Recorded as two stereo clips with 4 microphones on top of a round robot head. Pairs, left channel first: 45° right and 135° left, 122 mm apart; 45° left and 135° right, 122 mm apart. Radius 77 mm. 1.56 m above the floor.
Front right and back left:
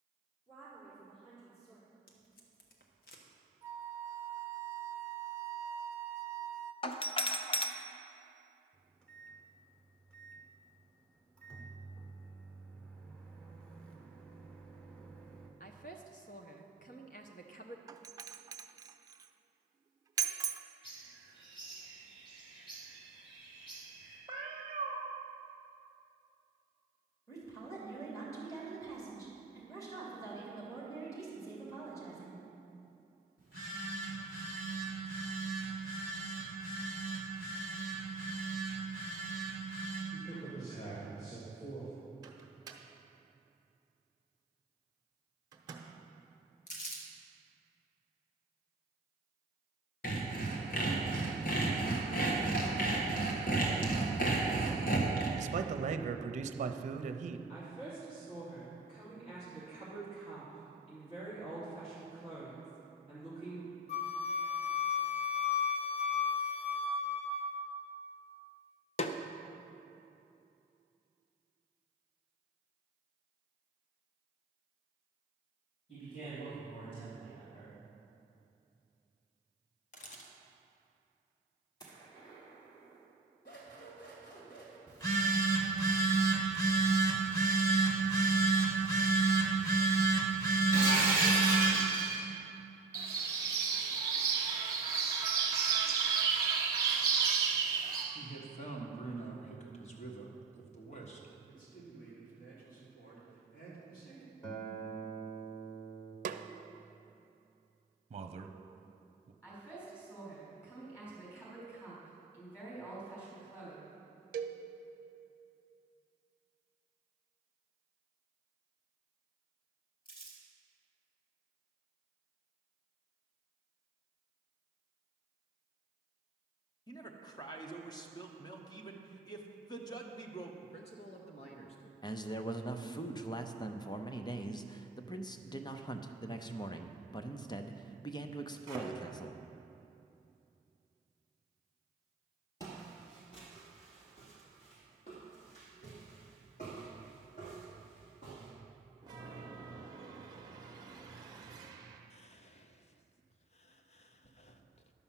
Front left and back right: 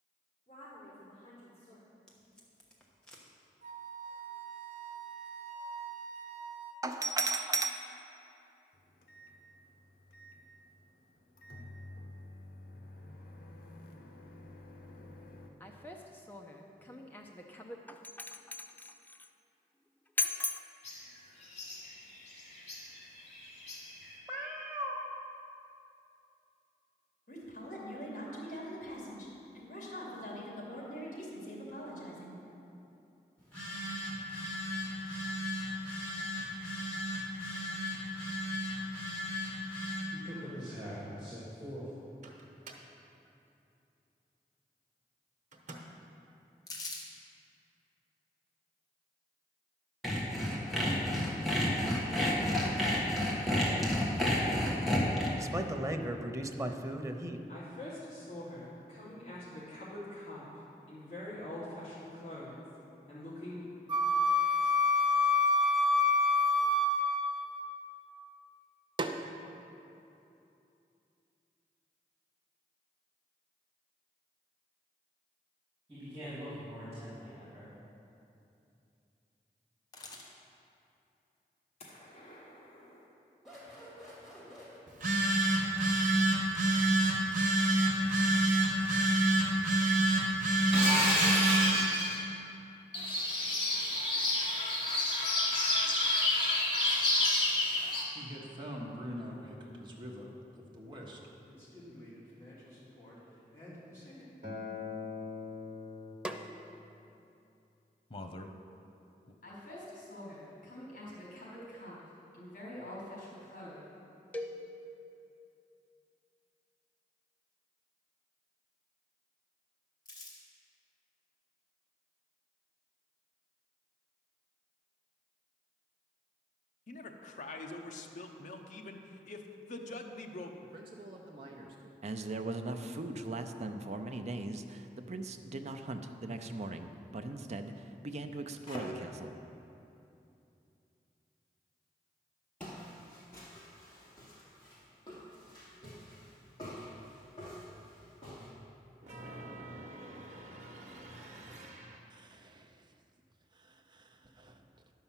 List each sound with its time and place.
0.5 s a woman speaking: straight ahead, 4.5 m
2.1 s tape being pulled: 40° right, 1.0 m
3.6 s a flute: 160° right, 1.0 m
6.8 s a doorbell: 80° right, 0.6 m
8.7 s a microwave: 40° left, 0.9 m
15.6 s a woman speaking: 30° right, 0.6 m
17.9 s a doorbell: 110° left, 0.5 m
20.8 s a bird: 5° left, 3 m
24.3 s a cat meowing: 170° left, 0.9 m
27.3 s a woman speaking: 20° left, 2.5 m
33.4 s a phone buzzing: 35° right, 3 m
40.1 s a man speaking: 80° right, 2 m
42.2 s a microwave: 165° right, 0.9 m
46.7 s crumpling: 20° right, 1.3 m
50.0 s sawing: 45° right, 1.5 m
55.4 s a man speaking: 160° left, 0.7 m
57.5 s a woman speaking: 5° right, 3.5 m
63.9 s a flute: 80° right, 0.5 m
69.0 s a snare drum: 80° right, 0.5 m
75.9 s a man speaking: 70° right, 4 m
79.9 s a camera shutter: 15° right, 1.1 m
81.8 s a gunshot: 10° left, 1.2 m
83.5 s scissors: 45° right, 2 m
84.9 s a phone buzzing: 105° right, 1.4 m
90.7 s breaking glass: 50° right, 3 m
92.9 s a bird: 80° left, 1.3 m
98.2 s a man speaking: 80° right, 1.4 m
101.5 s a man speaking: 25° right, 3 m
104.4 s a guitar: 120° right, 1.5 m
106.2 s a snare drum: 145° left, 0.5 m
108.1 s a man speaking: 90° left, 0.6 m
109.4 s a woman speaking: 25° left, 4 m
114.3 s a cowbell: 125° left, 0.6 m
120.0 s crumpling: 5° right, 1.3 m
126.9 s a man speaking: 15° left, 0.8 m
130.6 s a man speaking: 85° right, 0.8 m
132.0 s a man speaking: 100° right, 0.6 m
138.7 s a thud: 80° left, 1.0 m
142.6 s footsteps: 25° right, 1.6 m; by 148.5 s 15° right, 4.5 m
149.0 s a chime: 165° right, 0.9 m
152.1 s whispering: 80° right, 0.6 m